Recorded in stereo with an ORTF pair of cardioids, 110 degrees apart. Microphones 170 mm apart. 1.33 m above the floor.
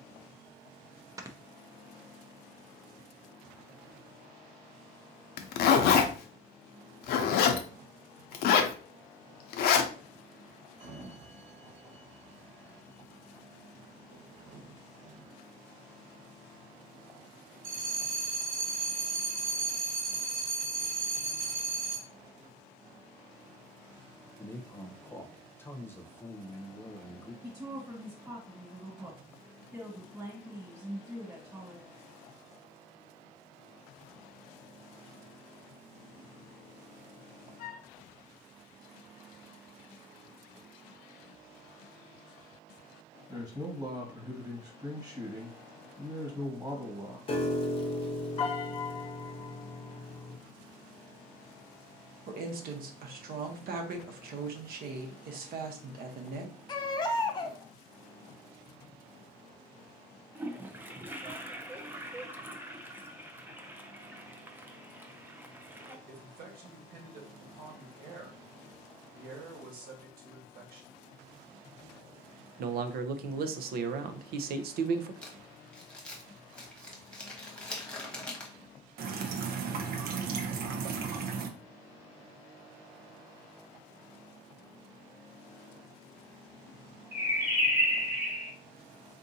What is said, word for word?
Tons of foam and water and good. He tore from his pocket a little book, filled with blank leaves, and threw it at Tolliver. There is no law prohibiting spring shooting, and there is no model law. For instance, a strong fabric of chosen shade is fastened at the neck if infection depended upon the air, the air was subject to infection. No longer looking listlessly around, he stayed stooping for...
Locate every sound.
1.2 s snoring: 20° right, 0.5 m
5.4 s a zipper: 70° left, 0.6 m
10.8 s a sliding door: 45° right, 1.3 m
17.6 s a bell: 55° right, 1.1 m
24.4 s a man speaking: 15° left, 0.9 m
27.4 s a woman speaking: 15° right, 1.6 m
37.6 s a flute: 55° left, 0.8 m
43.3 s a man speaking: 20° right, 1.5 m
47.3 s a piano: 30° left, 0.7 m
52.3 s a woman speaking: 60° right, 1.0 m
56.7 s a baby crying: 25° left, 0.6 m
60.4 s a toilet flushing: 10° right, 0.6 m
66.1 s a man speaking: 70° right, 1.4 m
72.6 s a man speaking: 65° right, 0.6 m
75.2 s crumpling: 5° left, 1.1 m
79.0 s dripping: 65° right, 0.6 m
87.1 s a bird: 15° right, 1.5 m